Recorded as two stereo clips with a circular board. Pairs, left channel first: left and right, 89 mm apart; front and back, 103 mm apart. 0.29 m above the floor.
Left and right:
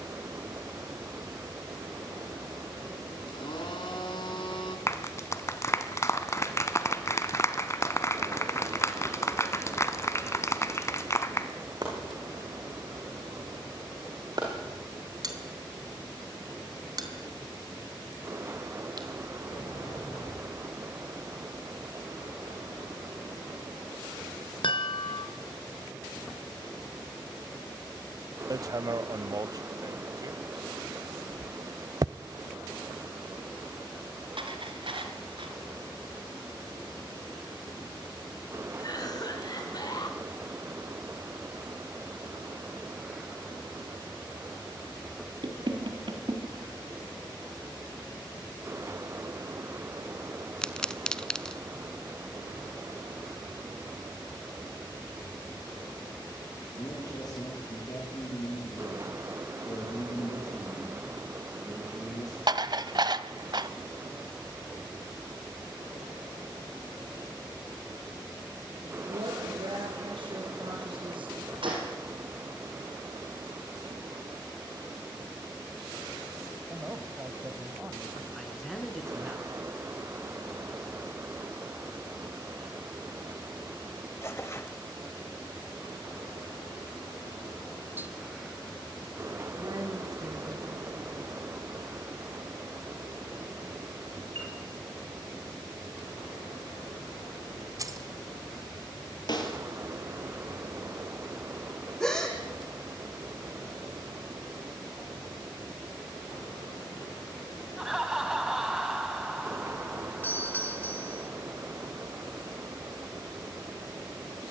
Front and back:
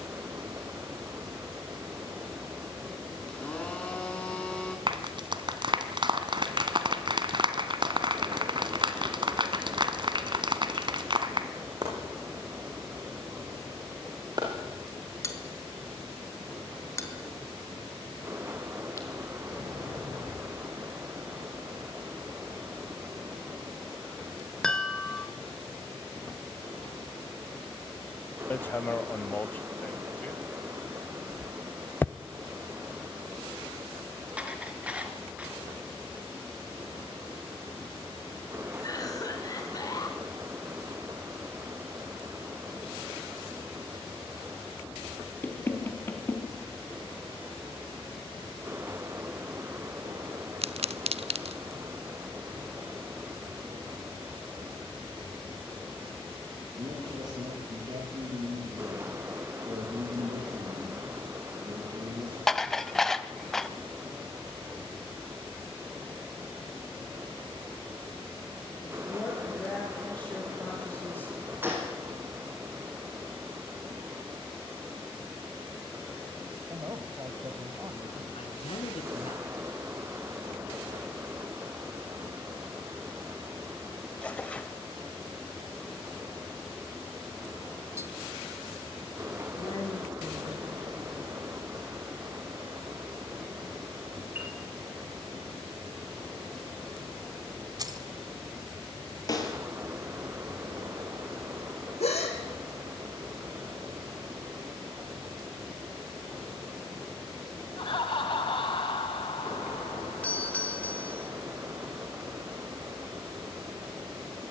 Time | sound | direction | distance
3.3 | a blender | 80° left | 3.5 m
4.9 | a clap | 145° left | 1.7 m
11.8 | chopping | 130° right | 7.5 m
15.2 | a bell | 60° right | 3 m
19.5 | a sliding door | 60° left | 8.5 m
24.6 | a chime | 80° left | 2.5 m
28.5 | hammering | 65° right | 0.6 m
34.4 | dishes clattering | 100° right | 3 m
38.8 | a cough | 50° left | 4 m
45.4 | knocking | 70° right | 3 m
50.6 | a pop | 170° left | 0.8 m
56.8 | a man speaking | 135° left | 9.5 m
62.5 | dishes clattering | 85° right | 1.0 m
68.8 | a woman speaking | 70° right | 7.5 m
71.6 | a gunshot | 110° right | 6 m
76.7 | a man speaking | 145° right | 1.5 m
78.3 | a man speaking | 5° left | 4.5 m
84.2 | tearing paper | 65° left | 0.9 m
88.0 | tapping | 140° right | 1.4 m
89.6 | a woman speaking | 45° right | 4 m
94.3 | a piano | 110° right | 5.5 m
97.8 | keys jangling | 135° right | 1.6 m
99.3 | a snare drum | 55° left | 3 m
102.0 | a gasp | 5° left | 5 m
107.8 | laughter | 10° right | 2.5 m
110.2 | a doorbell | 55° left | 1.8 m